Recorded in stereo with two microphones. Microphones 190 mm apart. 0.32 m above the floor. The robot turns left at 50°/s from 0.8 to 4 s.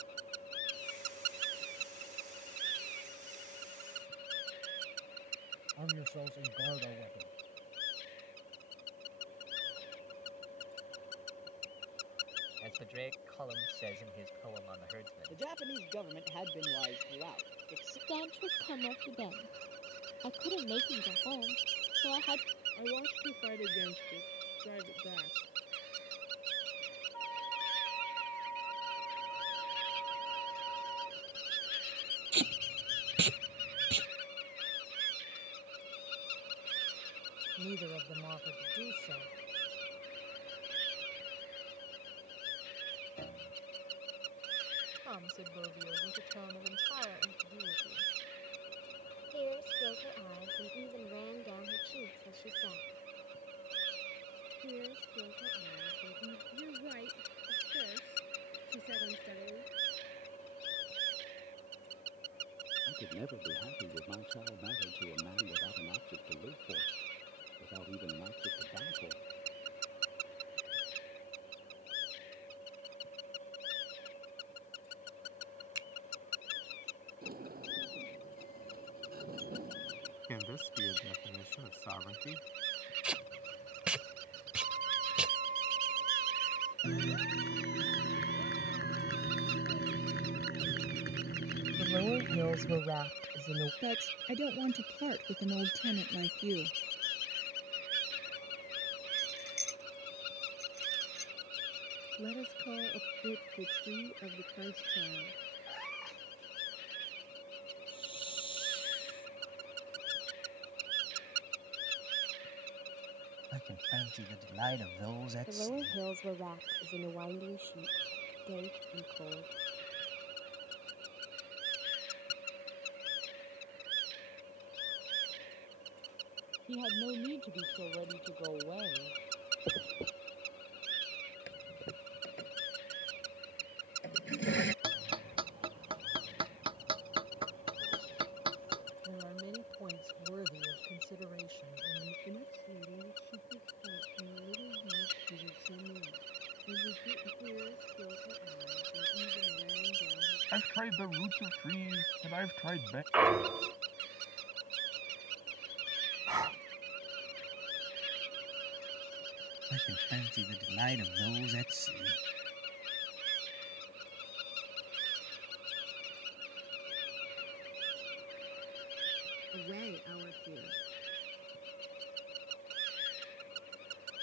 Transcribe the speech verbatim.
Arm yourselves and guard our weapon. As the Drake Cullum says in his poem on the herdsman, the Japanese government had been wise throughout. Dance would come off the bend. I couldn't make him go home, so I had... I watched you fight against it, drive it back. Neither of them offered to do so. Come, said Bovier with a tone of entire incredulity. Tears filled her eyes and even ran down her cheeks as she sat. Tears filled her eyes and even... You're right, of course, she said unsteadily. I could never be happy with my child married to a man without an object to live for, without even an object to die for. Can this be a definition of sovereignty? The lower hills were wrapped as in the... But I don't want to part with an old tenant like you. Let us call it the tree of the Christ child. I can fancy the delight of those at sea. The lower hills were wrapped as in a winding sheet, dank and cold. He had no need to be so ready to go away. There are many points worthy of consideration in the... The next meeting, she picked out from the little deed she would send in. It was written, tears filled her eyes and even ran down her... I've tried the roots of trees, and I've tried... Be I can fancy the delight of those at sea. Away our fear.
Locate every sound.
5.8 s a man speaking: 50° right (ahead or behind)
12.6 s a man speaking: centre (ahead or behind)
15.3 s a man speaking: centre (ahead or behind)
18.1 s a woman speaking: 30° left (ahead or behind)
22.8 s a woman speaking: 80° left
27.1 s a flute: 10° left (ahead or behind)
32.3 s tape being pulled: 75° right (ahead or behind)
37.6 s a woman speaking: 30° right (ahead or behind)
43.2 s a piano: 55° left (ahead or behind)
45.0 s a woman speaking: 25° right (ahead or behind)
49.3 s a woman speaking: 25° left (ahead or behind)
54.6 s a woman speaking: 55° right (ahead or behind)
56.5 s a woman speaking: 70° right (ahead or behind)
62.9 s a man speaking: 5° right (ahead or behind)
75.8 s a finger snap: 20° right (ahead or behind)
77.2 s a sliding door: 50° right (ahead or behind)
80.3 s a man speaking: 10° left (ahead or behind)
83.0 s tape being pulled: 5° right (ahead or behind)
84.6 s a flute: 45° right (ahead or behind)
86.8 s a clap: 60° left (ahead or behind)
91.8 s a woman speaking: 15° right (ahead or behind)
93.8 s a woman speaking: 35° right (ahead or behind)
99.2 s keys jangling: 65° right (ahead or behind)
102.2 s a woman speaking: 20° left (ahead or behind)
105.7 s a cat meowing: centre (ahead or behind)
107.9 s a hiss: 25° left (ahead or behind)
113.5 s a man speaking: 20° right (ahead or behind)
115.5 s a woman speaking: 10° right (ahead or behind)
126.7 s a woman speaking: 35° right (ahead or behind)
129.7 s a dropped coin: 20° left (ahead or behind)
131.5 s a toilet flushing: 75° left (ahead or behind)
134.8 s ticking: 30° right (ahead or behind)
139.1 s a woman speaking: 25° right (ahead or behind)
142.2 s a woman speaking: 60° left (ahead or behind)
147.4 s a woman speaking: 85° right
150.5 s a man speaking: 10° left (ahead or behind)
153.1 s a clunk: 10° right (ahead or behind)
156.3 s breathing: 20° right (ahead or behind)
159.7 s a man speaking: 60° right (ahead or behind)
169.5 s a woman speaking: 70° right (ahead or behind)